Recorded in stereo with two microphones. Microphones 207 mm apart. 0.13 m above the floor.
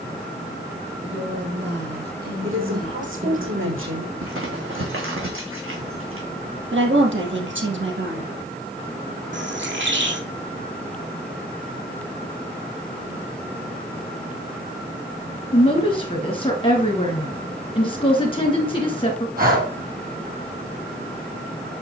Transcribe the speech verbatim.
It is impossible to mention. But I won't, I think, change my guard. The motives for this are everywhere, and disclose a tendency to separate.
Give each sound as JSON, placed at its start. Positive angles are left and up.
{"t": 1.0, "sound": "a woman speaking", "side_deg": -65, "distance_m": 6.5}
{"t": 2.4, "sound": "a woman speaking", "side_deg": -75, "distance_m": 7.5}
{"t": 4.2, "sound": "crumpling", "side_deg": -80, "distance_m": 3.5}
{"t": 6.7, "sound": "a woman speaking", "side_deg": -65, "distance_m": 4.0}
{"t": 9.3, "sound": "a bird", "side_deg": -65, "distance_m": 2.0}
{"t": 15.5, "sound": "a woman speaking", "side_deg": 25, "distance_m": 2.0}
{"t": 19.4, "sound": "breathing", "side_deg": -45, "distance_m": 5.0}